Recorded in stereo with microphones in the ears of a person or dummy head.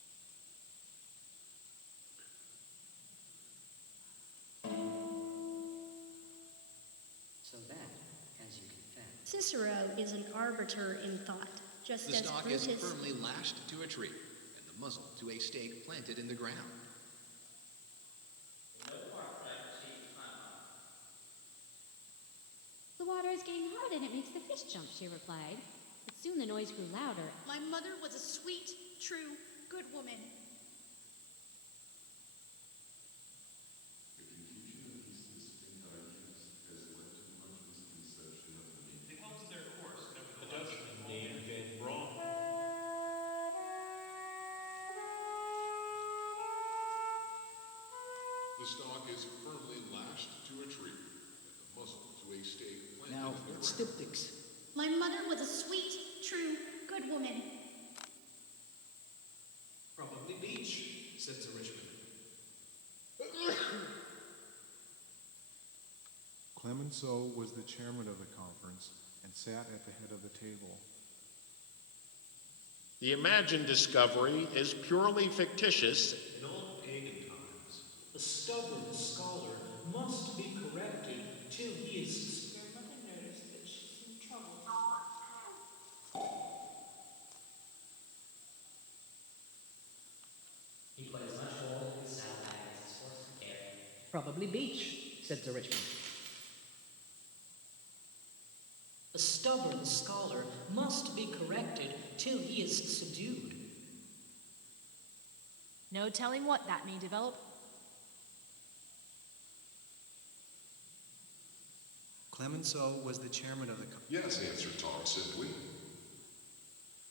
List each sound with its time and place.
4.6 s a guitar: 60° left (ahead or behind), 7 m
7.4 s a man speaking: 30° right (ahead or behind), 3.5 m
9.3 s a woman speaking: 70° right (ahead or behind), 1.0 m
12.1 s a man speaking: 70° right (ahead or behind), 1.2 m
18.7 s a man speaking: 90° left, 7 m
23.0 s a woman speaking: 65° left (ahead or behind), 0.7 m
27.4 s a woman speaking: 70° left (ahead or behind), 1.3 m
34.2 s a man speaking: 55° left (ahead or behind), 9.5 m
39.1 s a man speaking: centre (ahead or behind), 8 m
40.4 s a man speaking: 35° left (ahead or behind), 4 m
42.2 s a flute: 35° left (ahead or behind), 2.5 m
48.6 s a man speaking: 50° left (ahead or behind), 3.5 m
53.1 s a man speaking: 40° left (ahead or behind), 1.8 m
54.8 s a woman speaking: 65° right (ahead or behind), 2.0 m
60.0 s a man speaking: 80° left, 5 m
63.2 s a sneeze: 40° left (ahead or behind), 1.3 m
66.6 s a man speaking: 60° right (ahead or behind), 0.5 m
73.0 s a man speaking: 80° left, 1.1 m
76.3 s a man speaking: 70° left (ahead or behind), 5 m
78.1 s a man speaking: 40° left (ahead or behind), 4.5 m
82.5 s a woman speaking: 35° left (ahead or behind), 4.5 m
84.7 s a sliding door: 60° right (ahead or behind), 1.2 m
86.1 s a pop: 20° left (ahead or behind), 8.5 m
91.0 s a man speaking: 75° left (ahead or behind), 5 m
94.1 s a man speaking: 5° right (ahead or behind), 1.0 m
95.7 s a dropped coin: 30° right (ahead or behind), 0.9 m
99.1 s a man speaking: 85° right, 2 m
105.9 s a woman speaking: 50° right (ahead or behind), 0.6 m
112.3 s a man speaking: 80° right, 1.0 m
114.1 s a man speaking: 60° left (ahead or behind), 3 m